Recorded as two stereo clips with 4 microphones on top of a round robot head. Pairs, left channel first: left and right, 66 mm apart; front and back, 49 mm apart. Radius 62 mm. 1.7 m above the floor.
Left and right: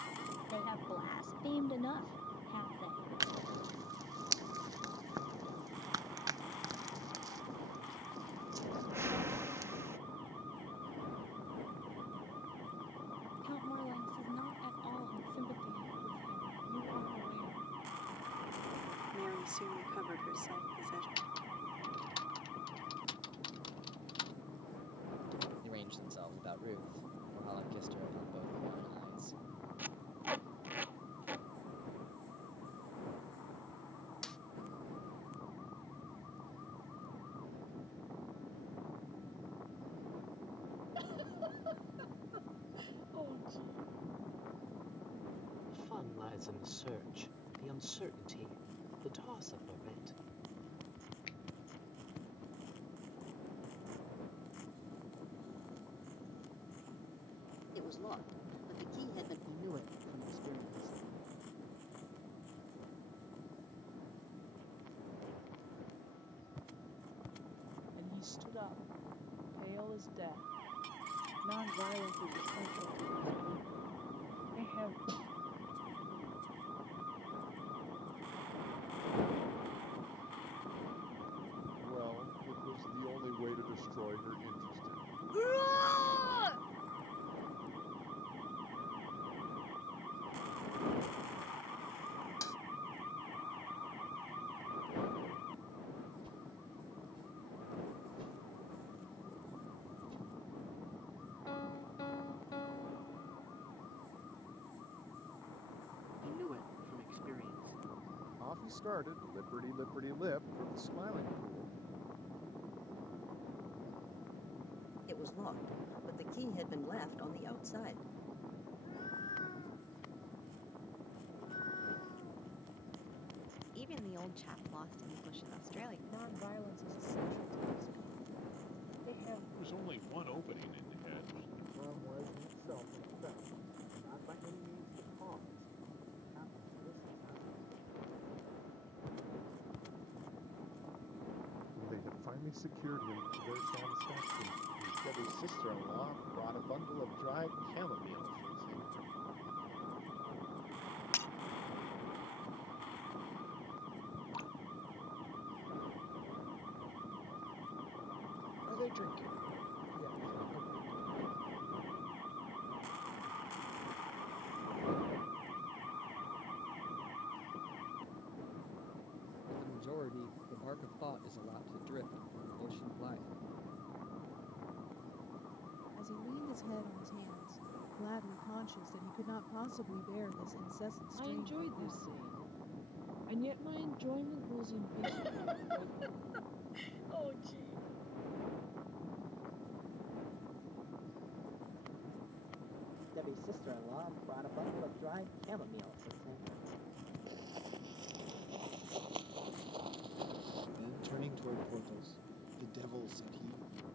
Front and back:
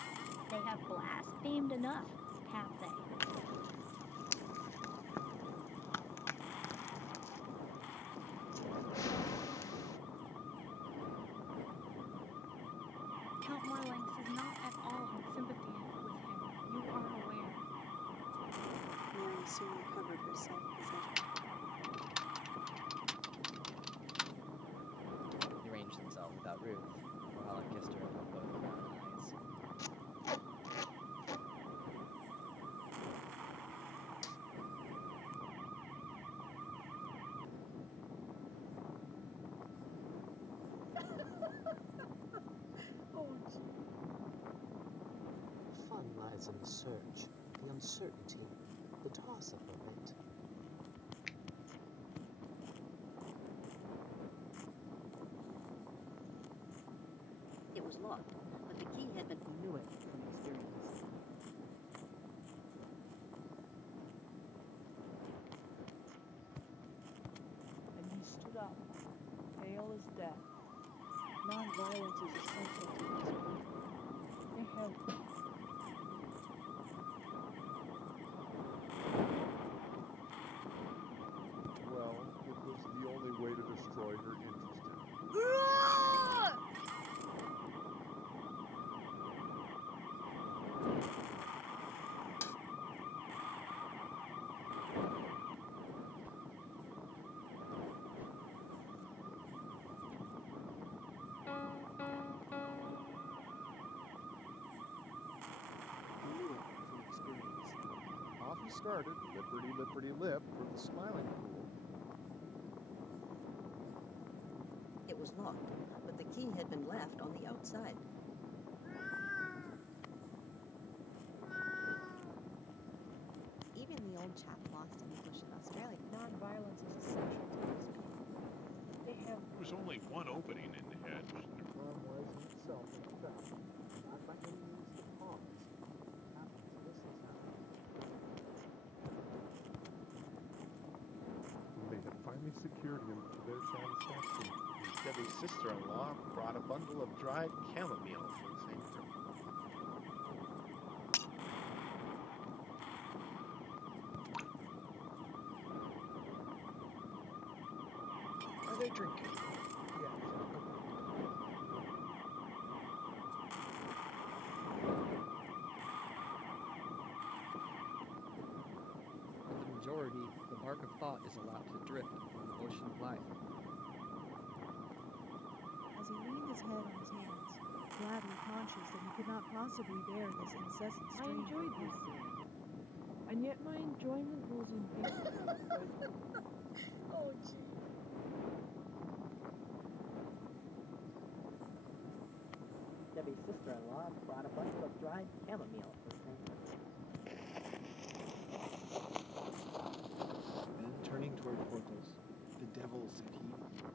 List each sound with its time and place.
0.5 s a woman speaking: 55° left; by 3.1 s 85° left
3.2 s tearing paper: 55° right
8.7 s a whoosh: 35° right
13.4 s a woman speaking: 110° left
19.1 s a woman speaking: 15° right
21.2 s typing on a keyboard: 105° left
25.6 s a man speaking: 100° right
29.8 s tape being pulled: 25° right
34.2 s a snare drum: 10° left
41.0 s a giggle: 130° right
45.7 s a woman speaking: 175° right
51.3 s a finger snap: 100° left
57.8 s a woman speaking: 55° left
59.5 s a man speaking: 130° right
68.0 s a woman speaking: 60° right
71.4 s a woman speaking: 25° right
75.1 s a snare drum: 105° right
81.8 s a man speaking: 135° right
85.3 s a shout: 150° left
92.4 s a snare drum: 45° left
96.2 s a whoosh: 105° right
101.5 s a piano: 60° left
106.2 s a man speaking: 20° right
108.4 s a man speaking: 145° right
115.1 s a woman speaking: 35° left
118.7 s a cat meowing: 85° left
123.8 s a woman speaking: 15° left
126.1 s a woman speaking: 45° left
129.5 s a man speaking: 85° left
131.7 s a man speaking: 155° right
141.8 s a man speaking: 55° right
145.0 s a man speaking: 75° left
151.1 s breaking glass: 35° left
154.3 s dripping: 105° left
158.7 s a woman speaking: 80° left
169.5 s a man speaking: 110° left
176.0 s a woman speaking: 145° left
181.2 s a woman speaking: 110° right
185.0 s a giggle: straight behind
193.2 s a man speaking: 60° right
197.3 s running footsteps: 85° right; by 200.7 s 90° right
200.8 s a man speaking: 100° right